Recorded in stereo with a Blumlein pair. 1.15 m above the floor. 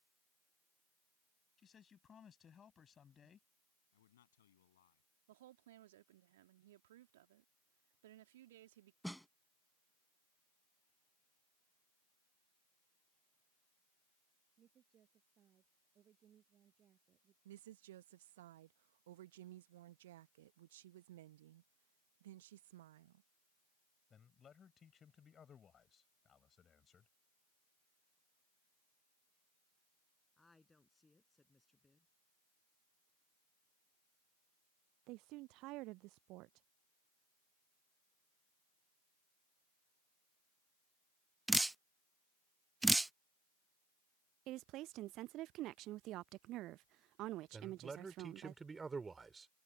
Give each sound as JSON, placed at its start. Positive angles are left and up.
{"t": 1.6, "sound": "a man speaking", "azimuth_deg": 20}
{"t": 3.9, "sound": "a man speaking", "azimuth_deg": 60}
{"t": 5.3, "sound": "a woman speaking", "azimuth_deg": -55}
{"t": 9.0, "sound": "a snare drum", "azimuth_deg": 0}
{"t": 14.6, "sound": "a woman speaking", "azimuth_deg": -25}
{"t": 17.4, "sound": "a woman speaking", "azimuth_deg": -55}
{"t": 24.1, "sound": "a man speaking", "azimuth_deg": 20}
{"t": 30.4, "sound": "a woman speaking", "azimuth_deg": 10}
{"t": 35.1, "sound": "a woman speaking", "azimuth_deg": -40}
{"t": 41.5, "sound": "dripping", "azimuth_deg": -5}
{"t": 44.5, "sound": "a woman speaking", "azimuth_deg": -35}
{"t": 47.5, "sound": "a man speaking", "azimuth_deg": -15}